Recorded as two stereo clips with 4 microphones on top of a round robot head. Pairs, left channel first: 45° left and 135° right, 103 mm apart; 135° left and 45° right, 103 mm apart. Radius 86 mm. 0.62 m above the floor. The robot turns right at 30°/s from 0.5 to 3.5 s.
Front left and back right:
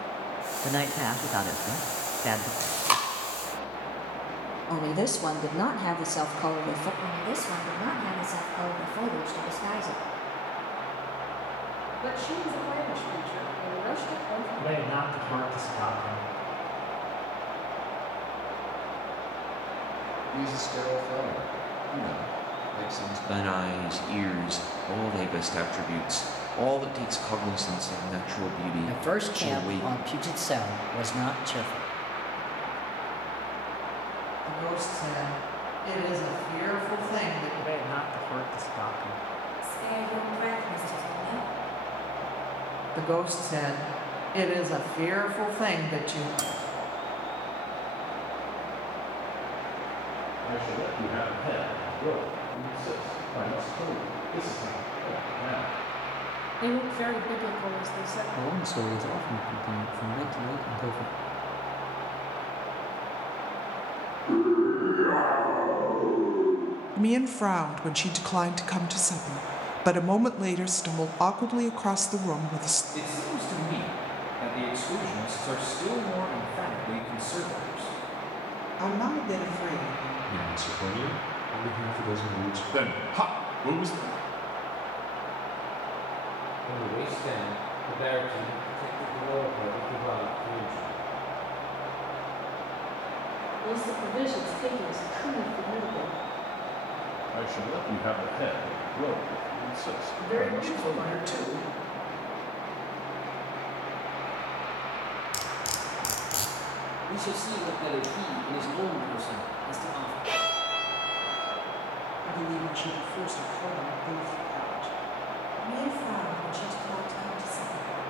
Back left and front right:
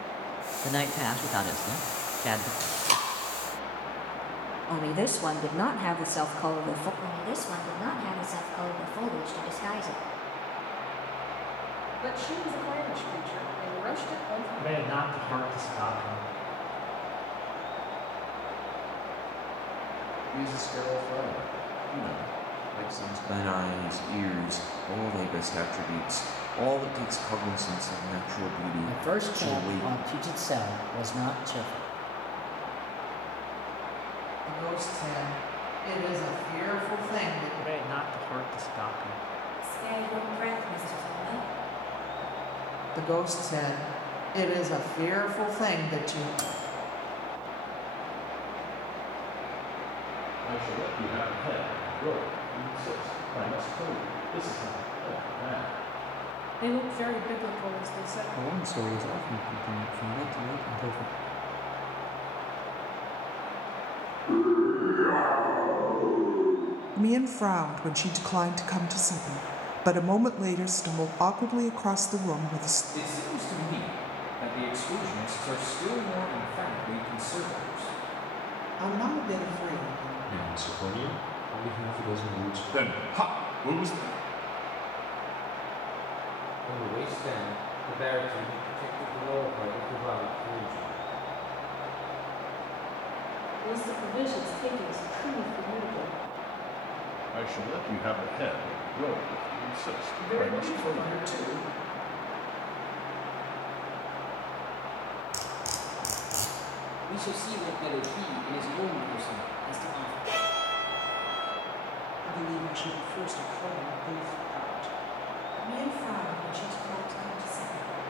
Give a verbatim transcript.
The night passed without incident. Dad departed. Only this one did not have the self-colorable fo- Only this one did not have the self-colorable foliage to disguise it. But she was a Flemish creature, and rushed it over. May it not depart to stop him. He's a sterile fellow. You know, makes sense. But eyes, ears, all thy best attributes, all that takes cognizance of natural beauty. The first camp on Puget Sound was not cheerful. The ghost said, "It is a fearful thing that may not depart to stop him." Spare your breath, Mister Tony. The ghost said, "It is a fearful thing that you..." I shall let you have a head and grow and insist. I must tell you, this is not good now. They look very biblical as they said. The long story is often continued from night to night until from... Mian frowned when she declined to come to supper, but a moment later stumbled awkwardly across the room with a... It seems to me that the exclusionists are still more emphatically conservatives. I'm not a bit afraid. Yeah, Mister Cornelius, only half a dozen words. Then, ha! What was that? From the waist down, the barricade protected the lower part of the body closure. Was the provisions taken as truly formidable? I shall let you have the head and grow if you insist. Very beautiful on her, too. We shall see what better he, in his own person, has to offer. I believe we should be forced to call them both out. Mian frowned when she declined to come to supper,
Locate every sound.
0.6 s a man speaking: 165° right, 0.7 m; by 2.5 s 110° right, 0.7 m
2.6 s chewing: 70° right, 0.9 m; by 3.0 s 55° right, 0.9 m
4.7 s a woman speaking: 70° left, 0.9 m
7.0 s a woman speaking: 150° right, 1.2 m
12.0 s a woman speaking: 45° left, 3 m
14.6 s a man speaking: 35° left, 4 m
20.3 s a man speaking: 170° right, 1.5 m
23.3 s a man speaking: 60° right, 1.0 m
28.9 s a man speaking: 45° right, 1.1 m
34.5 s a woman speaking: 55° left, 4.5 m
37.6 s a man speaking: 55° left, 0.9 m
39.6 s a woman speaking: 35° left, 4.5 m
43.0 s a woman speaking: 160° left, 1.2 m
46.4 s a microwave: 90° right, 0.6 m
50.4 s a man speaking: 35° left, 2 m
56.6 s a woman speaking: 80° left, 1.4 m
58.4 s a man speaking: 5° left, 0.9 m
64.3 s a scream: 70° left, 5 m
67.0 s a woman speaking: 50° right, 0.6 m
72.9 s a man speaking: 110° left, 1.3 m
78.8 s a woman speaking: 10° right, 1.8 m
80.3 s a man speaking: 95° left, 3 m
82.7 s a man speaking: 95° right, 1.2 m
86.7 s a man speaking: 40° left, 1.5 m
93.6 s a woman speaking: 145° left, 2 m
97.3 s a man speaking: 35° left, 1.4 m
100.2 s a man speaking: 140° left, 3 m
105.3 s cutlery clinking: 20° left, 0.7 m
107.1 s a man speaking: 175° left, 2.0 m
110.2 s a violin: 65° right, 1.2 m
112.2 s a woman speaking: 40° left, 2.5 m
115.6 s a woman speaking: 60° left, 3.5 m